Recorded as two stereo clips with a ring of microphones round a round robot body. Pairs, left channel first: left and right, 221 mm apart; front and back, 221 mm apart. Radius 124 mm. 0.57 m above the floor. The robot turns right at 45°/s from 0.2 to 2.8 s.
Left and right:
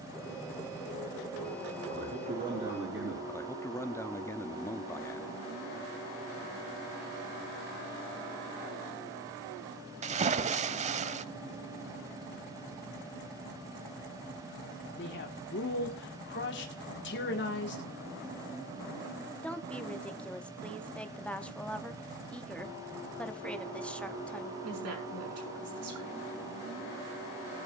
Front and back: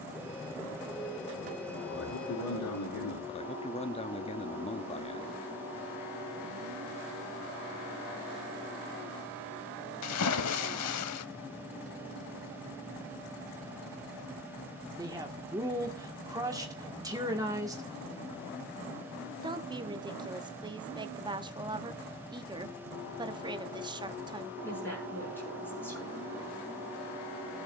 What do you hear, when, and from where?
1.9 s a man speaking: 55° right, 5 m; by 3.2 s 15° right, 5 m
3.3 s a man speaking: 25° left, 0.6 m
10.0 s a splash: 30° right, 0.7 m
15.0 s a man speaking: 110° left, 1.6 m
19.4 s a woman speaking: 165° left, 0.9 m
24.6 s a woman speaking: 80° right, 6.5 m